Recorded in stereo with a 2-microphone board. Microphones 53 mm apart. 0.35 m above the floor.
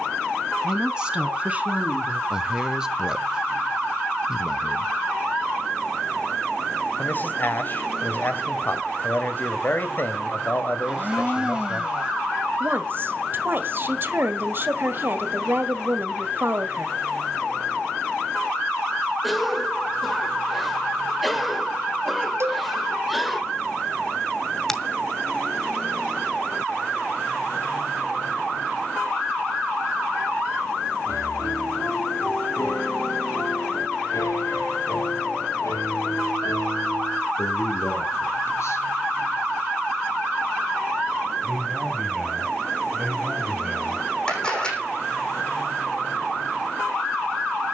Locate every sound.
0.6 s a woman speaking: 10° right (ahead or behind), 2.5 m; by 2.2 s 30° right (ahead or behind), 4 m
2.3 s a man speaking: 15° right (ahead or behind), 0.8 m
7.0 s a man speaking: 40° left (ahead or behind), 2 m
10.8 s a blender: 15° right (ahead or behind), 1.3 m
12.6 s a woman speaking: 40° right (ahead or behind), 1.6 m
19.2 s a cough: centre (ahead or behind), 1.0 m
22.4 s a cowbell: 55° right (ahead or behind), 2 m
24.7 s a finger snap: 10° left (ahead or behind), 1.8 m
31.1 s a piano: 75° left (ahead or behind), 7 m
37.4 s a man speaking: 60° left (ahead or behind), 5 m
41.4 s a man speaking: 10° right (ahead or behind), 7.5 m
44.3 s a camera shutter: 15° left (ahead or behind), 9 m